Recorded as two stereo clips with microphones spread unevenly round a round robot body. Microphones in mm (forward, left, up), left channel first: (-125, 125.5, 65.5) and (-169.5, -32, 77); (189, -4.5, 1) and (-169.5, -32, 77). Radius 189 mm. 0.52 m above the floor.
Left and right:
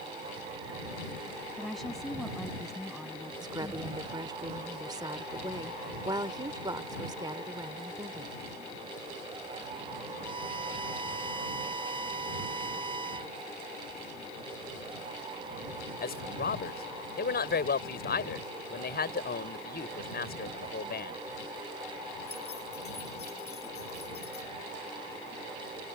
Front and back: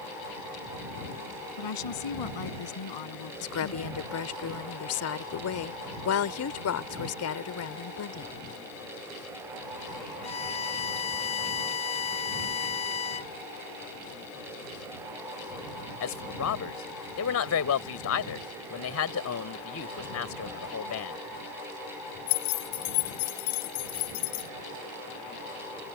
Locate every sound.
1.6 s a woman speaking: 15° right
3.4 s a woman speaking: 35° right
10.2 s a violin: 50° right
16.0 s a man speaking: 50° left
22.3 s keys jangling: 15° left